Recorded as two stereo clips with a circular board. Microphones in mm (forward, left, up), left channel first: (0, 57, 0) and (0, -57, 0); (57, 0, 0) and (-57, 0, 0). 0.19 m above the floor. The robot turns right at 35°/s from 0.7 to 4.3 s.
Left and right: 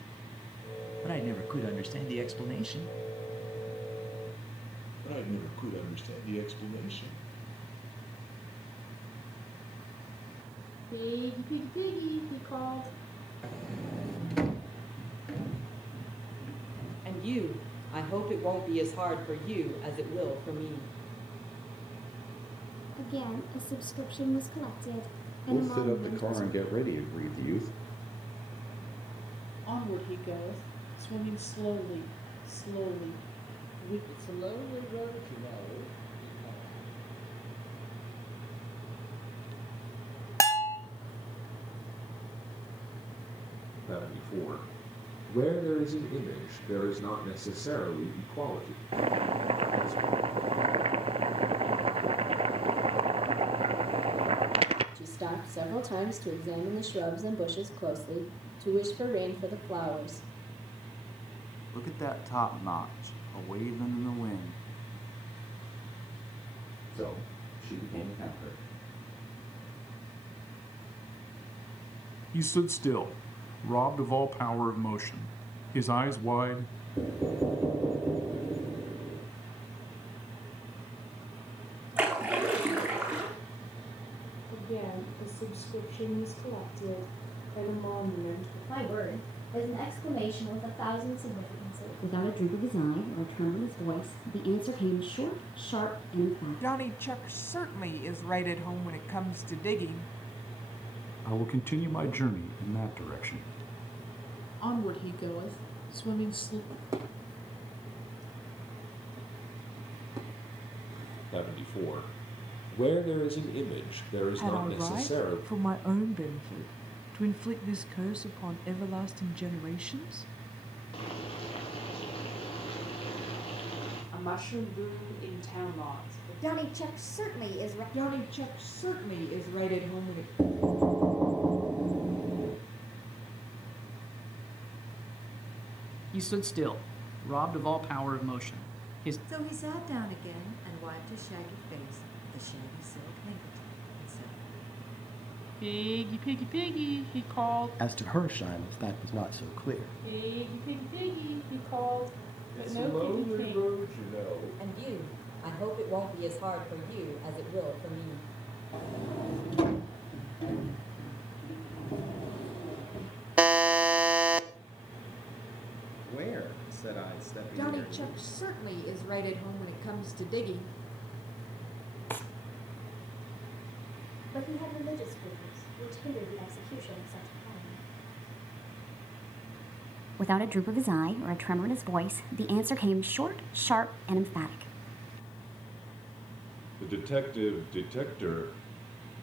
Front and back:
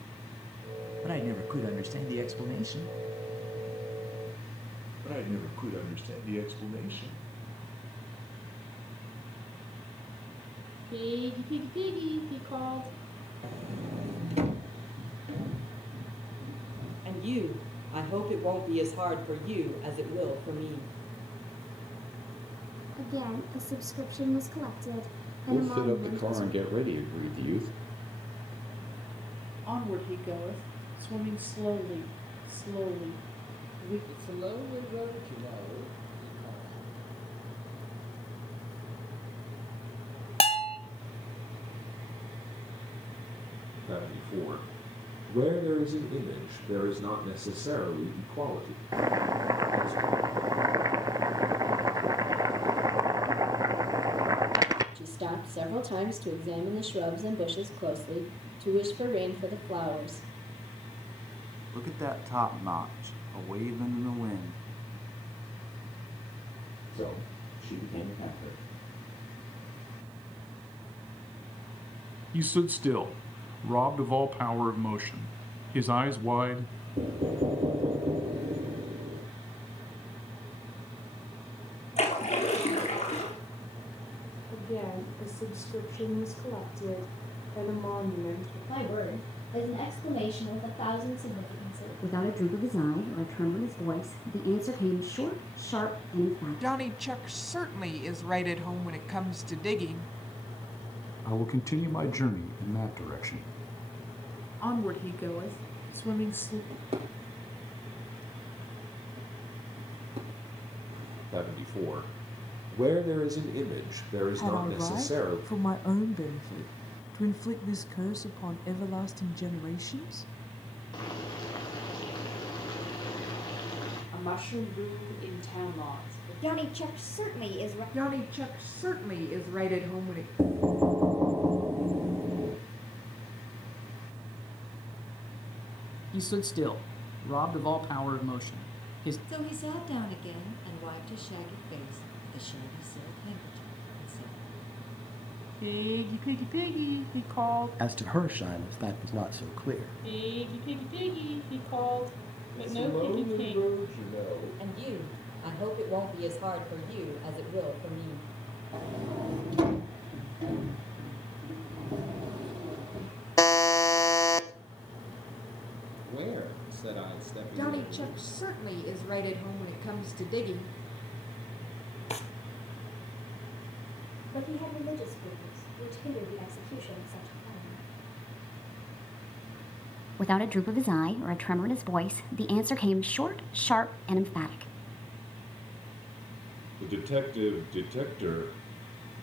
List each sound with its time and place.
1.0 s a man speaking: 135° left, 1.4 m; by 2.9 s 160° right, 1.4 m
5.0 s a man speaking: 105° left, 4.5 m
10.9 s a woman speaking: 150° left, 2.5 m
13.4 s a sliding door: 175° left, 2.5 m
17.1 s a woman speaking: 170° left, 5 m
23.0 s a woman speaking: 125° left, 2.5 m
25.5 s a man speaking: 145° left, 3.5 m
29.6 s a woman speaking: 105° left, 5 m
34.1 s a man speaking: 140° left, 3 m
40.4 s a bell: 25° left, 1.5 m
43.9 s a man speaking: 145° left, 3.5 m
48.9 s boiling: 125° right, 0.8 m
55.0 s a woman speaking: 150° right, 6 m
61.7 s a man speaking: 130° left, 1.6 m
66.9 s a man speaking: 20° left, 9.5 m
72.3 s a man speaking: 125° left, 1.5 m
77.0 s knocking: straight behind, 3 m
82.0 s a splash: 10° right, 7.5 m
84.5 s a woman speaking: 60° left, 6 m
88.7 s a woman speaking: 20° left, 9 m
92.0 s a woman speaking: 60° left, 2.0 m
96.6 s a woman speaking: 95° left, 1.2 m
101.2 s a man speaking: 35° left, 1.9 m
104.6 s a woman speaking: 65° left, 2.5 m
106.7 s a drawer: 150° right, 5.5 m
111.3 s a man speaking: 125° left, 3.5 m
114.4 s a woman speaking: 15° right, 1.1 m
120.9 s boiling: 50° left, 4.5 m
124.1 s a woman speaking: 35° left, 9 m
126.4 s a woman speaking: 25° left, 4 m
127.9 s a woman speaking: 105° left, 2.5 m
130.4 s knocking: 160° right, 0.9 m
136.1 s a man speaking: 10° left, 1.5 m
139.3 s a woman speaking: 30° right, 3 m
145.6 s a woman speaking: 160° right, 1.4 m
147.8 s a man speaking: 135° left, 1.0 m
150.0 s a woman speaking: 25° right, 6 m
152.6 s a man speaking: 5° right, 8.5 m
154.6 s a woman speaking: 160° right, 6.5 m
158.7 s a sliding door: 135° left, 6 m
163.4 s a buzzer: 25° right, 0.7 m
166.0 s a man speaking: 155° left, 3.5 m
167.6 s a woman speaking: 45° left, 3 m
172.1 s a drawer: 15° left, 1.8 m
174.3 s a woman speaking: 25° left, 9 m
180.2 s a woman speaking: 55° right, 1.1 m
186.8 s a man speaking: 170° left, 4.5 m